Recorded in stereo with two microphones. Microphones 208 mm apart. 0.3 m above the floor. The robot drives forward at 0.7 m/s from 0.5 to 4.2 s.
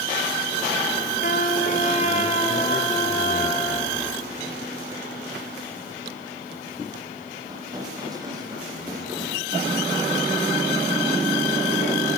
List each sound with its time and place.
1.2 s a trumpet: 45° left (ahead or behind), 1.9 m; by 4.0 s 20° left (ahead or behind), 3.5 m
7.5 s dishes clattering: 20° right (ahead or behind), 10 m